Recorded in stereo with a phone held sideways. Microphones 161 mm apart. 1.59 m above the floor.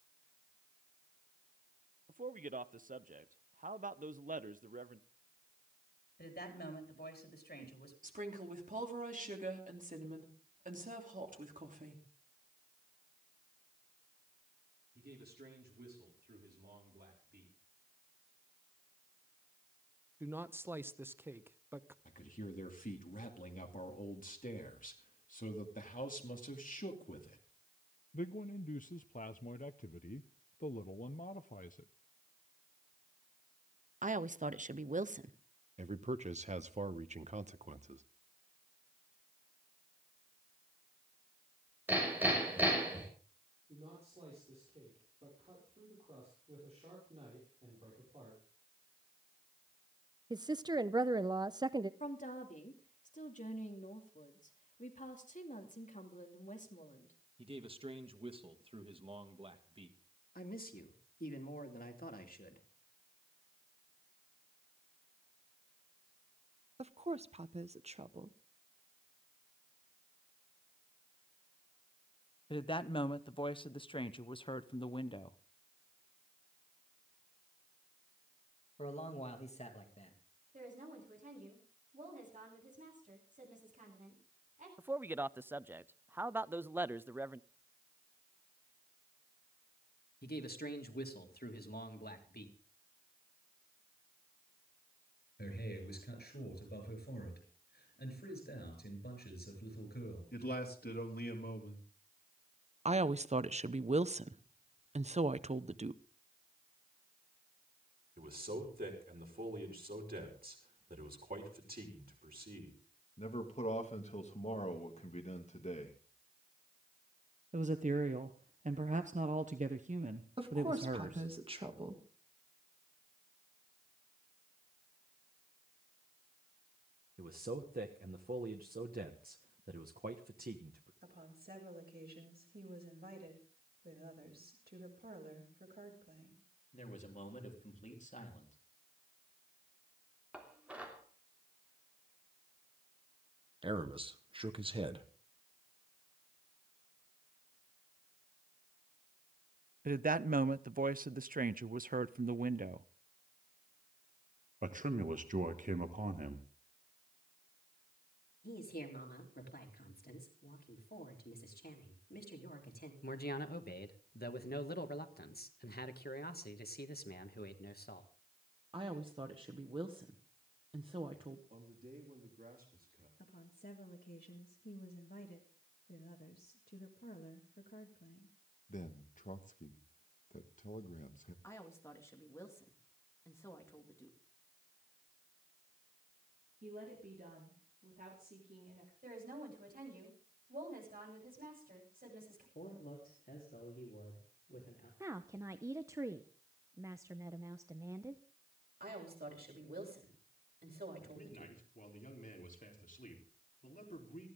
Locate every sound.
2.1 s a man speaking: 55° right (ahead or behind), 0.8 m
6.2 s a woman speaking: 90° left, 4 m
8.0 s a woman speaking: 55° right (ahead or behind), 3 m
14.9 s a man speaking: 85° right, 5 m
20.2 s a man speaking: 15° right (ahead or behind), 0.8 m
22.1 s a man speaking: 60° left (ahead or behind), 2.5 m
28.1 s a man speaking: 55° left (ahead or behind), 0.6 m
34.0 s a woman speaking: 50° right (ahead or behind), 0.8 m
35.8 s a man speaking: 45° right (ahead or behind), 0.8 m
41.9 s hammering: 10° right (ahead or behind), 6.5 m
43.7 s a man speaking: 40° right (ahead or behind), 5.5 m
50.3 s a woman speaking: 25° right (ahead or behind), 0.5 m
52.0 s a woman speaking: 50° left (ahead or behind), 2.5 m
57.4 s a man speaking: 35° right (ahead or behind), 1.6 m
60.4 s a man speaking: 65° left (ahead or behind), 2 m
66.8 s a woman speaking: 40° right (ahead or behind), 0.8 m
72.5 s a woman speaking: 35° left (ahead or behind), 0.8 m
78.8 s a man speaking: 45° left (ahead or behind), 2.5 m
80.5 s a woman speaking: 50° right (ahead or behind), 9.5 m
84.8 s a man speaking: 15° right (ahead or behind), 0.5 m
90.2 s a man speaking: 75° left (ahead or behind), 2 m
95.4 s a man speaking: 85° left, 7.5 m
100.3 s a man speaking: 85° left, 3 m
102.8 s a woman speaking: 45° right (ahead or behind), 0.7 m
108.2 s a man speaking: 70° right (ahead or behind), 5 m
113.2 s a man speaking: 45° left (ahead or behind), 2.5 m
117.5 s a woman speaking: 50° right (ahead or behind), 0.9 m
120.4 s a woman speaking: 35° right (ahead or behind), 2.5 m
127.2 s a man speaking: 65° right (ahead or behind), 1.2 m
131.0 s a woman speaking: 80° right, 6.5 m
136.7 s a man speaking: 50° left (ahead or behind), 4 m
140.3 s dishes clattering: 10° right (ahead or behind), 3 m
143.6 s a man speaking: 35° right (ahead or behind), 1.2 m
149.8 s a woman speaking: 60° right (ahead or behind), 0.6 m
154.6 s a man speaking: 55° right (ahead or behind), 1.2 m
158.4 s a woman speaking: 75° left (ahead or behind), 4 m
163.0 s a man speaking: 75° left (ahead or behind), 1.5 m
168.7 s a woman speaking: 35° right (ahead or behind), 1.2 m
171.5 s a man speaking: 65° right (ahead or behind), 3.5 m
173.2 s a woman speaking: 75° left (ahead or behind), 2 m
178.7 s a man speaking: 55° left (ahead or behind), 1.4 m
181.4 s a woman speaking: 15° left (ahead or behind), 2.5 m
186.6 s a woman speaking: 60° right (ahead or behind), 4.5 m
189.0 s a woman speaking: 65° right (ahead or behind), 9 m
192.6 s a man speaking: 65° left (ahead or behind), 3.5 m
195.0 s a woman speaking: 20° right (ahead or behind), 0.7 m
198.8 s a woman speaking: 75° right (ahead or behind), 6.5 m
201.0 s a man speaking: 55° left (ahead or behind), 4 m